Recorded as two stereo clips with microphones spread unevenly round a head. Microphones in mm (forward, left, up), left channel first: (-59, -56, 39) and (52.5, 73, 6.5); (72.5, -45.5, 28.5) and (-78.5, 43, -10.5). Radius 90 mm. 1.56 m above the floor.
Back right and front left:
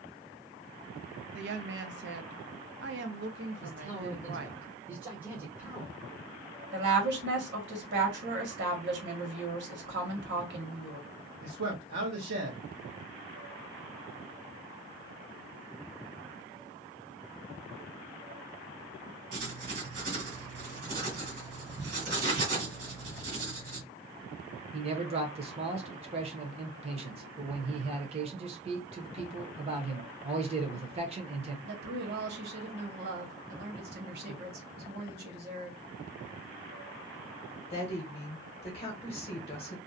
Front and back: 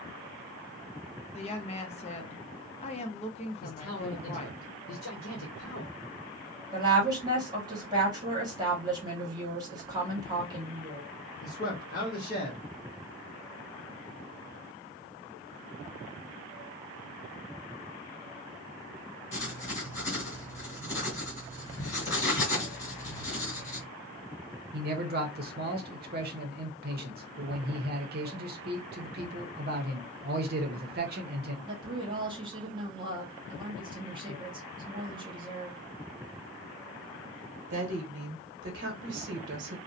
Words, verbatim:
The young man said, "I am looking for my good wife." His gigantic power. The lavishness of this bachelor establishment of yours is common talk in New York. He swept out of the shed. He never dropped the smallest expression of impatience, but when he had occasion to speak to the people about him, always did it with affection and tenderness. That through it all she should have known love, and learned its tender secrets, was more than she deserved. That evening the Count received us at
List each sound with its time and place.
1.3 s a woman speaking: 20° left, 0.6 m
3.6 s a man speaking: 15° right, 0.7 m
6.7 s a woman speaking: 80° left, 1.2 m
11.4 s a man speaking: 20° left, 0.8 m
19.3 s writing: 20° left, 2 m
24.7 s a man speaking: 110° left, 0.7 m
31.6 s a woman speaking: 85° left, 1.1 m
37.7 s a woman speaking: straight behind, 0.9 m